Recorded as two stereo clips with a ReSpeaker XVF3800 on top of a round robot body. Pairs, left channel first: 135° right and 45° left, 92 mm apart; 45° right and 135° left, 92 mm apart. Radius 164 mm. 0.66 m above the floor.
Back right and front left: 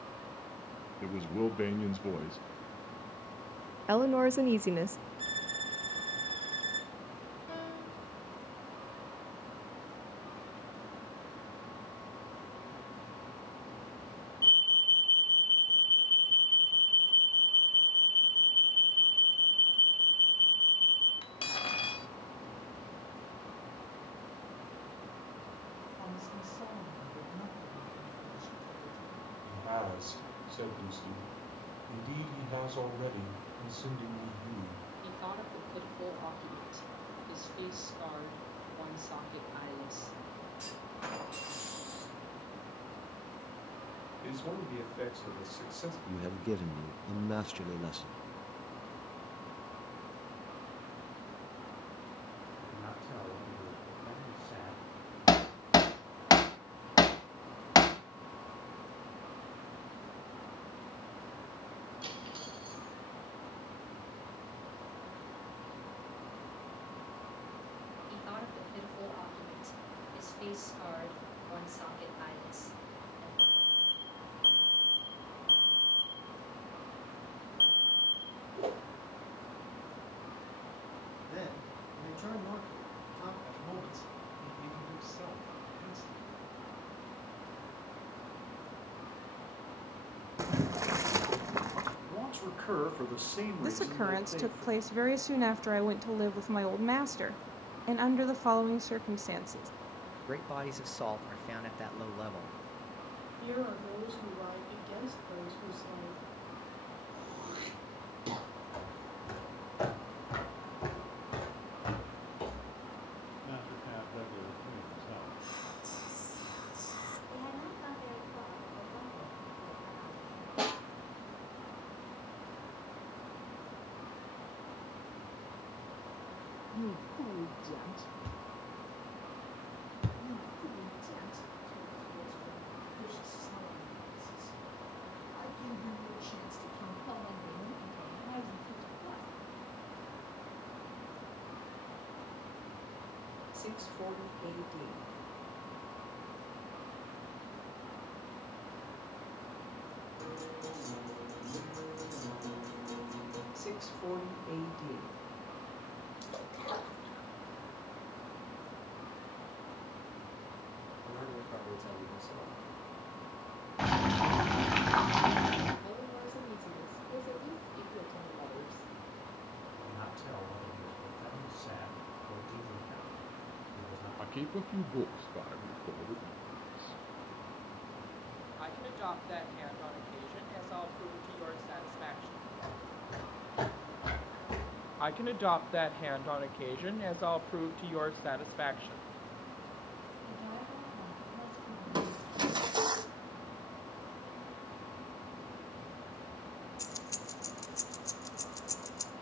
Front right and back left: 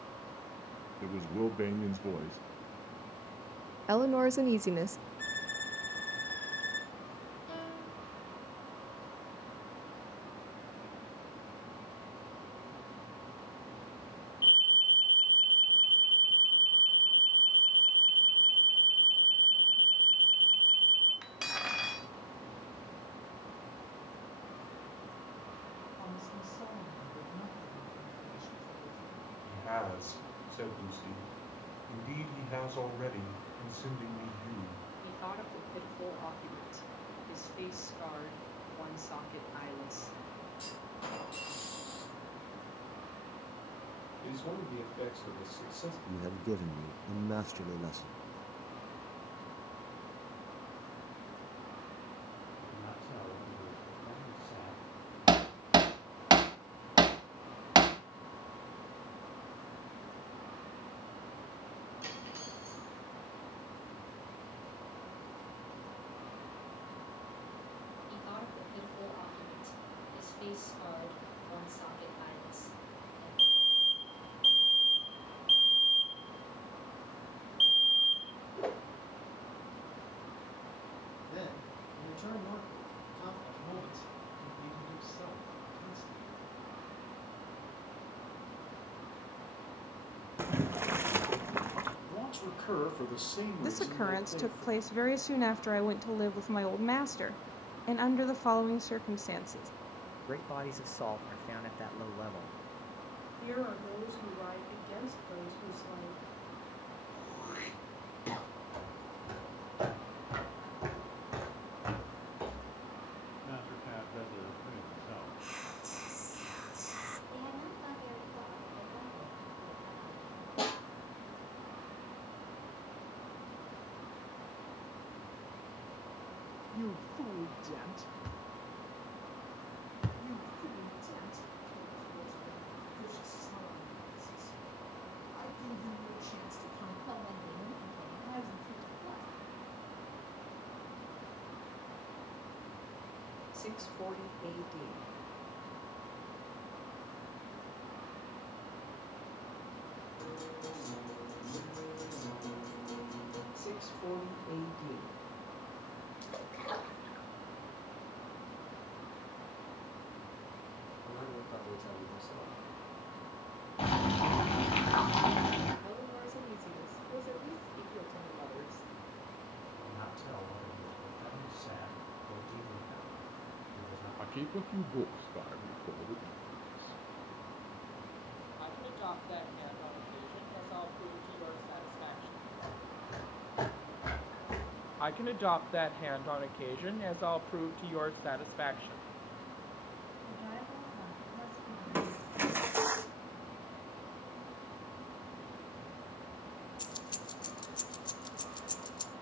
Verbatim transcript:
It was Will Banion's voice. Eleanor's uneasiness. Has, said Lucy. Indeed he has already, in sending me you. He thought of the pitiful occupant, his face scarred, one socket eyeless. It is one of the effects of the success. You have given me a masterly lesson. I cannot tell whether you are profoundly sad. He thought of the pitiful occupant, his face scarred, one socket eyeless. And then, when he turned northward, tough at moments, he hated himself intensely. Wants recur for the same reason. This occurrence took place very soon after I went to live with my old master, and under the following circumstances. Great bodies of salt are found at that low level. Here are those who ride against those who slay. Master Pat read the print himself. They had not gone very far before Bumbo, who had run on ahead of them. You fool, Dent. You fool, Dent, Toga's voice rang out with vicious, snarling emphasis. I gave you your chance to come. Well, when Daemonian came, and I was in such a fuss. six forty A D six forty A D Bernard will probably tell you himself. Eleanor's uneasiness was at least equal to her mother's. He cannot tell whether he is profoundly sad or deeply happy. He was not. I keep a few books by me for the evenings. I can adopt that hand on occasion, as I'll prove to your satisfaction. I can adopt that hand on occasion, as I'll prove to your satisfaction. The dialogue got much behind.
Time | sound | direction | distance
1.0 | a man speaking | 160° left | 0.8 m
3.9 | a woman speaking | 95° left | 0.6 m
5.2 | a violin | 25° left | 1.0 m
7.5 | a piano | 70° right | 4.5 m
14.4 | an alarm | 80° right | 2 m
21.2 | cutlery clinking | 140° right | 1.0 m
26.0 | a woman speaking | 85° right | 7.5 m
29.4 | a man speaking | 20° left | 3.5 m
35.0 | a woman speaking | 15° left | 2.5 m
40.6 | a clunk | 30° right | 5.5 m
44.2 | a man speaking | 45° right | 4 m
46.1 | a man speaking | 125° left | 0.5 m
52.6 | a man speaking | 45° right | 2.5 m
55.3 | hammering | 175° left | 0.6 m
62.0 | cutlery clinking | 70° left | 1.9 m
68.1 | a woman speaking | 40° right | 6 m
73.4 | a fire alarm | 135° right | 1.7 m
78.6 | a whoosh | 35° left | 0.6 m
81.3 | a man speaking | 70° right | 6.5 m
83.4 | a man speaking | 40° right | 6.5 m
90.4 | boiling | 85° left | 1.0 m
92.0 | a man speaking | 25° right | 2.5 m
93.6 | a woman speaking | straight ahead | 0.8 m
100.3 | a man speaking | 40° right | 0.9 m
103.4 | a woman speaking | 15° left | 4 m
107.1 | throat clearing | 25° left | 2.5 m
108.7 | footsteps | 160° left | 3.5 m
113.4 | a man speaking | 110° right | 1.7 m
115.4 | whispering | 140° right | 1.2 m
117.3 | a woman speaking | 170° left | 3 m
120.6 | a snare drum | 35° right | 5 m
126.7 | a woman speaking | 140° right | 0.7 m
128.2 | a thud | 55° left | 2.5 m
130.2 | a woman speaking | 100° right | 6.5 m
137.1 | a woman speaking | 175° right | 4 m
143.5 | a woman speaking | 35° left | 3 m
150.2 | a guitar | 10° right | 3.5 m
153.6 | a woman speaking | 45° right | 3 m
156.2 | a splash | 120° right | 4.5 m
161.1 | a man speaking | 80° right | 5.5 m
163.8 | boiling | 45° right | 2.5 m
165.8 | a woman speaking | 165° right | 3.5 m
169.8 | a man speaking | 85° right | 7.5 m
174.2 | a man speaking | 100° left | 1.0 m
178.6 | a woman speaking | 45° right | 1.9 m
182.6 | footsteps | 90° right | 8 m
185.0 | a woman speaking | 85° right | 1.1 m
190.3 | a woman speaking | 65° left | 5 m
191.9 | crushing | 70° left | 1.3 m
196.8 | keys jangling | 80° right | 0.7 m